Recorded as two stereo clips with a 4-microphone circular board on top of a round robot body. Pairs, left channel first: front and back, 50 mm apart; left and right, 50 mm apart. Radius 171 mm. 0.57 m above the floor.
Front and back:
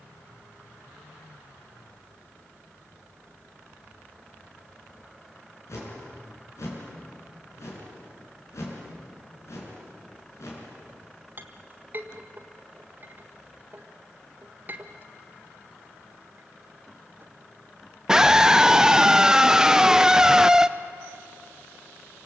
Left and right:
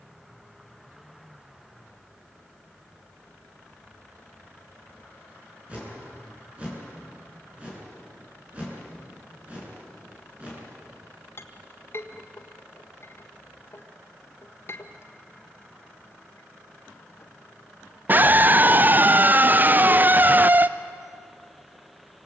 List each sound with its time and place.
5.7 s a whoosh: 25° right, 7 m
11.4 s a clink: 125° left, 1.6 m
18.1 s a scream: 110° right, 0.6 m